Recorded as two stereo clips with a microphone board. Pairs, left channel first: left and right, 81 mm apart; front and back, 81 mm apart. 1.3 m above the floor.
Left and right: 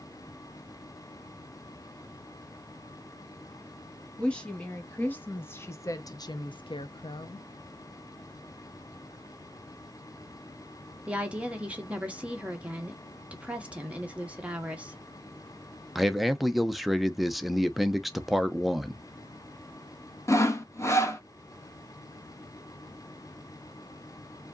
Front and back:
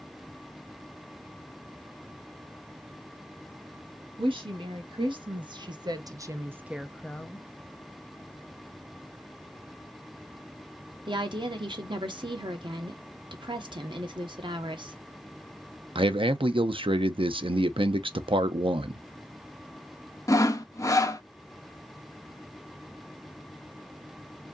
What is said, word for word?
"Wish you Merry Christmas," she said to Chimney Scarecrow. The idea that he should never see her again depressed him in his lucid hours. I have amply illustrated this in the appendix to Part one.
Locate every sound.
4.2 s a woman speaking: 165° left, 1.8 m; by 7.5 s 60° left, 0.7 m
11.1 s a woman speaking: 165° right, 1.1 m
15.9 s a man speaking: straight behind, 0.6 m
20.3 s sawing: 40° left, 0.8 m